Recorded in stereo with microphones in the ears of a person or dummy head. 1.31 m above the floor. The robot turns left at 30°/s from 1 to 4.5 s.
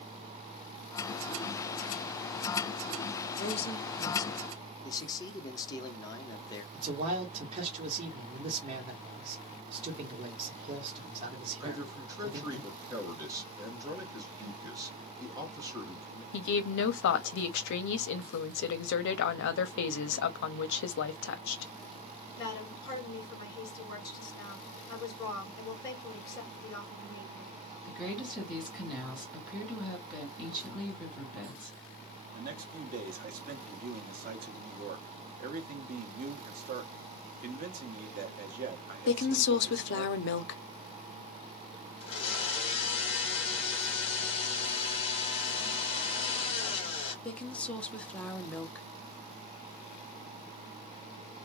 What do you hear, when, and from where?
3.4 s a woman speaking: 45° left, 0.8 m; by 4.4 s 15° left, 0.8 m
4.8 s a man speaking: 20° left (ahead or behind), 0.8 m
6.7 s a man speaking: 35° right (ahead or behind), 1.0 m
11.6 s a man speaking: 25° right (ahead or behind), 1.4 m
16.3 s a woman speaking: 65° left (ahead or behind), 0.6 m
22.4 s a woman speaking: 20° left (ahead or behind), 1.3 m
27.9 s a woman speaking: 5° right (ahead or behind), 1.7 m
32.3 s a man speaking: 45° right (ahead or behind), 0.8 m
39.1 s a woman speaking: 60° left (ahead or behind), 0.6 m
42.0 s a blender: 30° left (ahead or behind), 1.1 m
47.2 s a woman speaking: 5° left (ahead or behind), 0.5 m